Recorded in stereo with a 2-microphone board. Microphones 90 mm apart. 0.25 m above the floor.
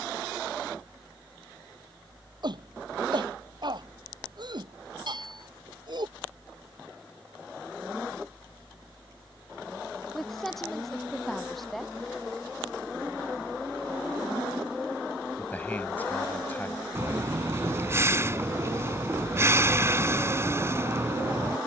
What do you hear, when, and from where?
2.4 s a shout: 55° right (ahead or behind)
5.1 s a bell: 55° right (ahead or behind)
10.1 s a woman speaking: centre (ahead or behind)
15.4 s a man speaking: 20° left (ahead or behind)
16.9 s breathing: 30° right (ahead or behind)